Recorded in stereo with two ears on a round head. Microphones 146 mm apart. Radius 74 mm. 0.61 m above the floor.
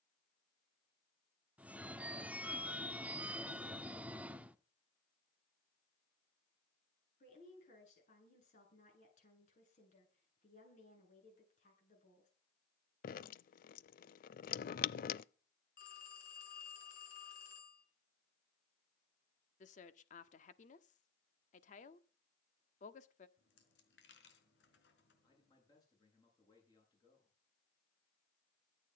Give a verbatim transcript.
Greatly encouraged at finding himself not yet turned into a cinder, the young man awaited the attack of the bulls. The Search After Happiness, a tale, August first. I did my best to bring him up the way he ought to go.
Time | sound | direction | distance
1.6 | a phone ringing | 10° right (ahead or behind) | 0.8 m
7.2 | a woman speaking | 45° left (ahead or behind) | 9 m
13.0 | dripping | 60° left (ahead or behind) | 0.5 m
15.8 | a phone ringing | 50° left (ahead or behind) | 4.5 m
19.6 | a woman speaking | 45° left (ahead or behind) | 1.3 m
23.4 | a dropped coin | 85° left | 3.5 m
25.2 | a man speaking | 25° left (ahead or behind) | 9 m